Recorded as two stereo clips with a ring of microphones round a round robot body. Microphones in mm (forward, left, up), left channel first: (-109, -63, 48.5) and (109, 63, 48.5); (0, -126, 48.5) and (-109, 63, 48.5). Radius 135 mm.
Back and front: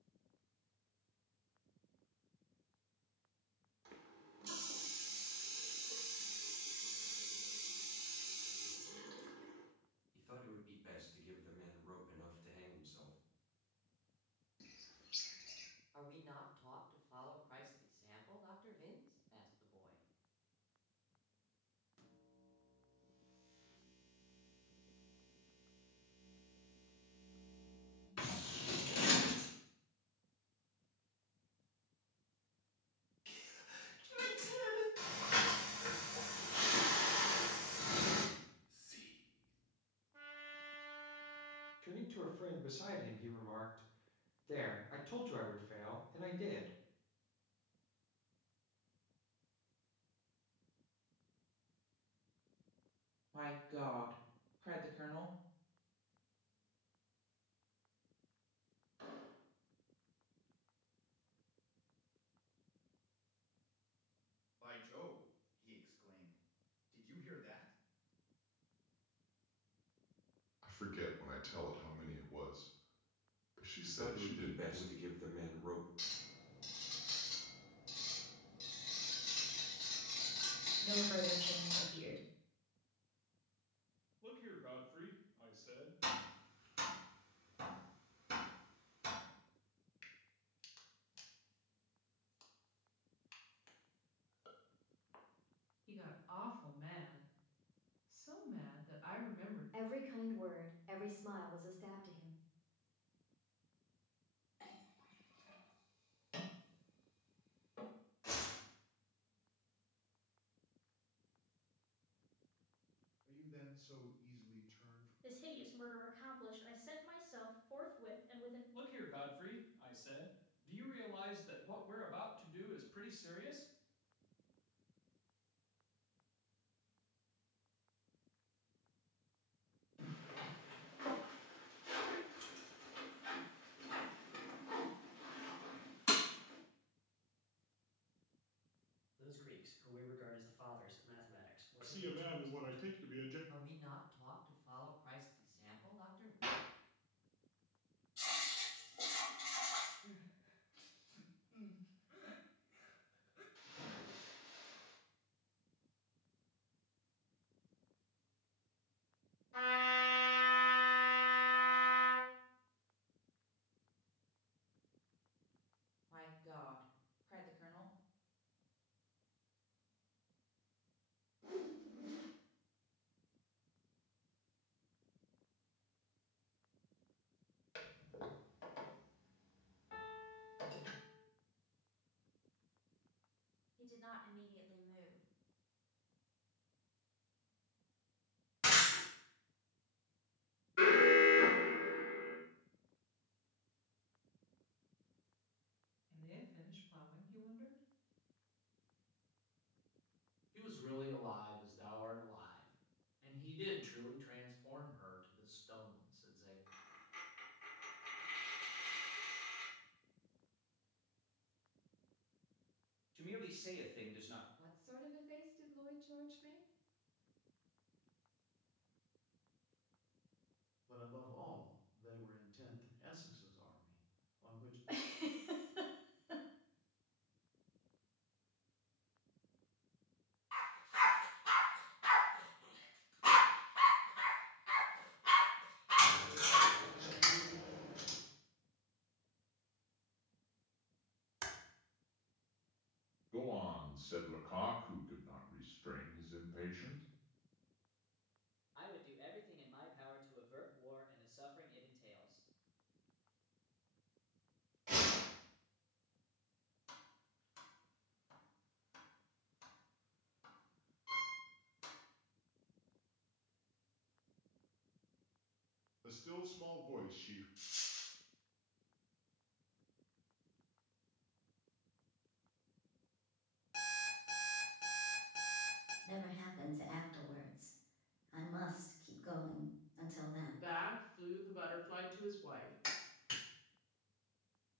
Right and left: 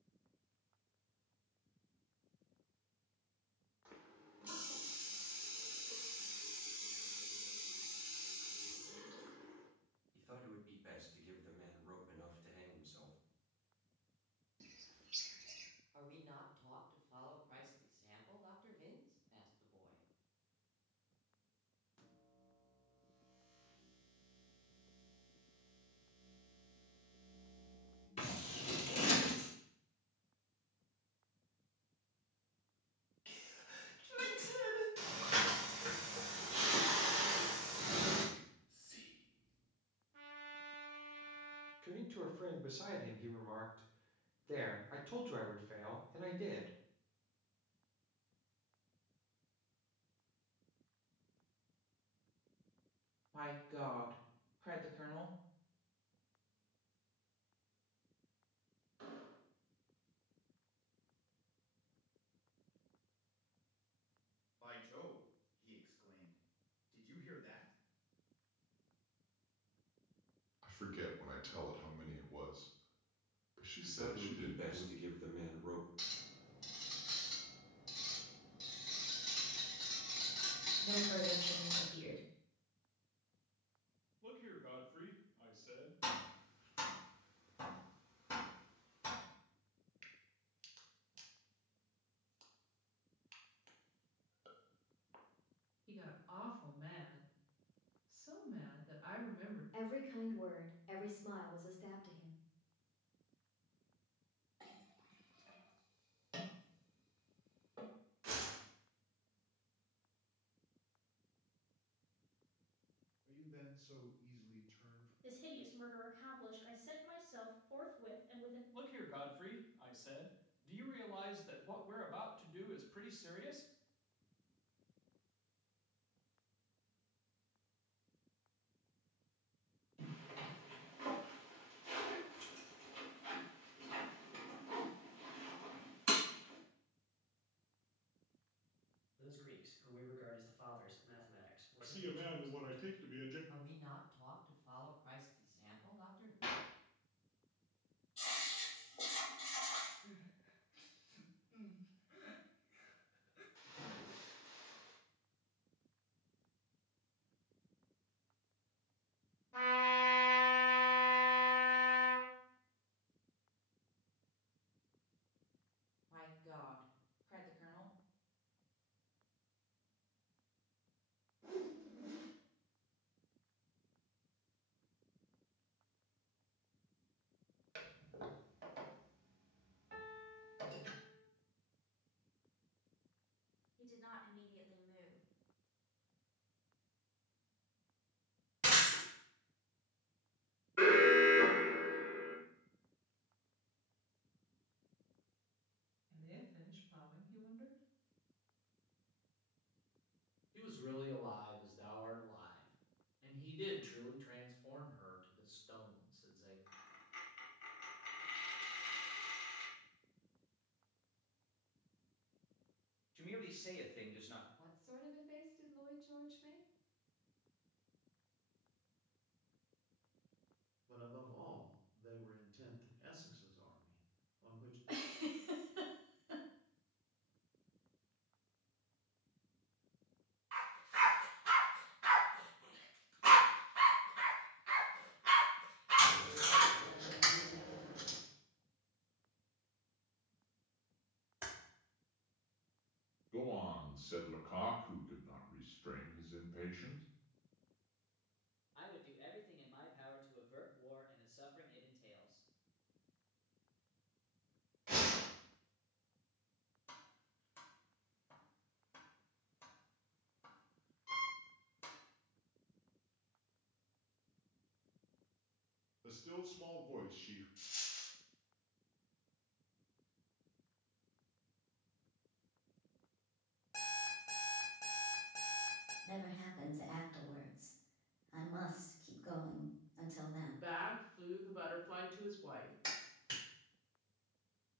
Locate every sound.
3.9 s a running tap: 40° left, 0.6 m
10.1 s a man speaking: 160° right, 2.0 m
14.6 s a bird: 170° left, 0.5 m
15.9 s a man speaking: 130° left, 0.9 m
22.0 s a microwave: 20° left, 1.1 m
28.2 s scissors: 120° right, 1.3 m
33.2 s a sneeze: 140° right, 1.7 m
35.0 s breathing: 170° left, 1.1 m
38.4 s whispering: 155° left, 1.5 m
40.1 s a trumpet: 105° left, 0.6 m
41.8 s a man speaking: 170° right, 0.8 m
53.3 s a woman speaking: 40° left, 0.8 m
59.0 s an explosion: 80° left, 0.8 m
64.6 s a man speaking: 115° right, 1.6 m
70.6 s a man speaking: 155° left, 0.8 m
73.8 s a man speaking: 100° left, 1.0 m
76.0 s a clink: 150° right, 1.7 m
80.8 s a woman speaking: 55° right, 1.1 m
84.2 s a man speaking: 100° left, 1.0 m
86.0 s tapping: 15° left, 1.0 m
90.0 s a crack: straight behind, 0.7 m
95.9 s a woman speaking: 175° right, 1.6 m
99.7 s a woman speaking: 45° right, 0.8 m
104.6 s a clink: straight behind, 0.9 m
108.2 s a whoosh: 135° left, 0.6 m
113.2 s a man speaking: 115° left, 1.3 m
115.2 s a woman speaking: 110° left, 1.1 m
118.7 s a man speaking: 155° right, 1.9 m
130.0 s a zipper: 130° left, 1.6 m
136.1 s breaking glass: 130° left, 1.3 m
139.2 s a man speaking: 90° right, 1.9 m
141.8 s a man speaking: 80° left, 0.8 m
143.5 s a man speaking: 175° left, 2.0 m
146.4 s a clap: 15° right, 0.8 m
148.2 s writing: 120° right, 1.4 m
150.0 s crying: 90° right, 1.7 m
153.6 s a splash: 125° right, 1.5 m
159.5 s a trumpet: 135° right, 1.5 m
166.1 s a woman speaking: 100° right, 1.1 m
171.4 s a whoosh: 65° left, 1.4 m
177.8 s a toilet flushing: 165° left, 0.8 m
179.9 s a piano: 160° left, 0.7 m
183.8 s a woman speaking: 85° right, 1.9 m
188.6 s breaking glass: 175° left, 1.4 m
190.8 s an alarm: 140° right, 1.0 m
196.1 s a woman speaking: 155° left, 1.8 m
200.5 s a man speaking: 125° right, 1.6 m
206.7 s a dropped coin: 90° right, 1.2 m
213.2 s a man speaking: 10° left, 1.0 m
214.6 s a woman speaking: 30° left, 1.1 m
220.9 s a man speaking: 145° left, 1.3 m
224.9 s a giggle: 115° left, 0.7 m
230.5 s a dog barking: 140° left, 1.2 m
236.0 s tape being pulled: 155° left, 1.8 m
241.4 s typing on a keyboard: 40° left, 0.5 m
243.3 s a man speaking: 80° right, 1.1 m
248.8 s a man speaking: 90° right, 1.2 m
254.9 s a whoosh: 80° left, 0.9 m
256.9 s tapping: 140° right, 0.7 m
261.1 s a violin: 75° right, 1.1 m
266.0 s a man speaking: 80° left, 0.9 m
267.6 s a dropped coin: 115° right, 0.8 m
273.7 s an alarm clock: 135° right, 1.2 m
276.0 s a woman speaking: 125° right, 1.6 m
280.6 s a woman speaking: 165° right, 1.1 m
282.8 s a clap: 175° right, 1.9 m